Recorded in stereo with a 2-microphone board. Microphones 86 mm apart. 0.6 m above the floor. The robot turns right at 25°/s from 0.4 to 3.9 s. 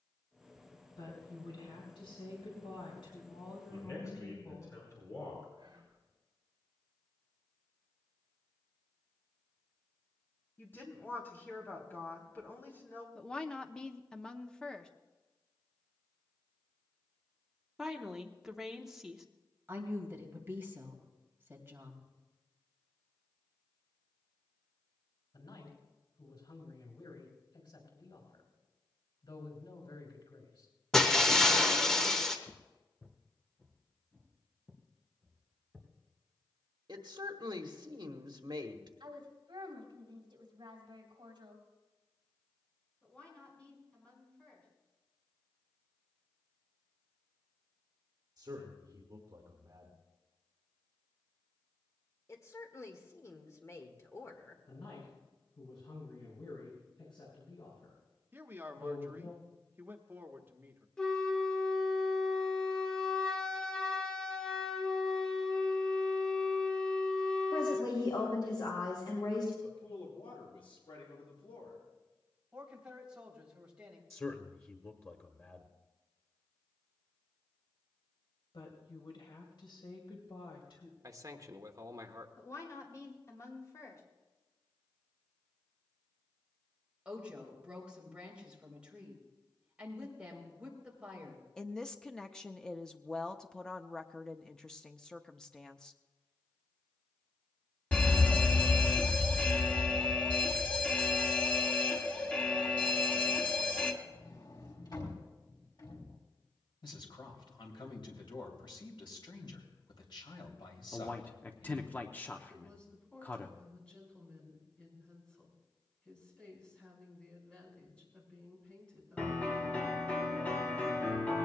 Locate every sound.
1.0 s a woman speaking: 50° left, 4.5 m; by 4.7 s 125° left, 4.5 m
3.7 s a man speaking: 45° left (ahead or behind), 5 m; by 5.5 s 40° left (ahead or behind), 5 m
5.6 s whispering: 55° right (ahead or behind), 6.5 m
10.6 s a woman speaking: 25° left (ahead or behind), 3.5 m
13.2 s a woman speaking: 10° left (ahead or behind), 0.8 m
17.8 s a woman speaking: 5° right (ahead or behind), 1.1 m
19.7 s a woman speaking: 25° right (ahead or behind), 2.5 m
25.3 s a man speaking: 65° left (ahead or behind), 6 m
30.9 s breaking glass: 5° left (ahead or behind), 1.2 m
32.5 s footsteps: 30° left (ahead or behind), 0.8 m; by 35.9 s 5° left (ahead or behind), 5 m
36.9 s a woman speaking: 60° right (ahead or behind), 1.4 m
39.0 s a woman speaking: 65° right (ahead or behind), 3.5 m
43.0 s a woman speaking: 15° left (ahead or behind), 6 m
48.4 s a man speaking: 55° right (ahead or behind), 2 m
52.3 s a woman speaking: 35° left (ahead or behind), 1.8 m
54.7 s a man speaking: 70° left (ahead or behind), 9 m
58.3 s a man speaking: 25° right (ahead or behind), 1.1 m
61.0 s a flute: 10° left (ahead or behind), 1.1 m
67.5 s a woman speaking: 60° left (ahead or behind), 3 m
69.6 s a man speaking: 85° left, 9 m
72.5 s a man speaking: 15° right (ahead or behind), 3.5 m
74.1 s a man speaking: 30° left (ahead or behind), 1.3 m
78.5 s a woman speaking: 65° left (ahead or behind), 2.5 m
81.0 s a man speaking: 40° right (ahead or behind), 1.2 m
82.4 s a woman speaking: 40° left (ahead or behind), 3 m
87.0 s a woman speaking: 15° right (ahead or behind), 3.5 m
91.6 s a woman speaking: 10° left (ahead or behind), 0.6 m
97.9 s a fire alarm: 15° left (ahead or behind), 1.8 m
104.0 s a sliding door: 60° left (ahead or behind), 3.5 m
106.8 s a man speaking: 65° left (ahead or behind), 3 m
110.9 s a man speaking: 20° left (ahead or behind), 0.9 m
112.5 s a woman speaking: 10° left (ahead or behind), 5.5 m
119.2 s a piano: 15° left (ahead or behind), 4 m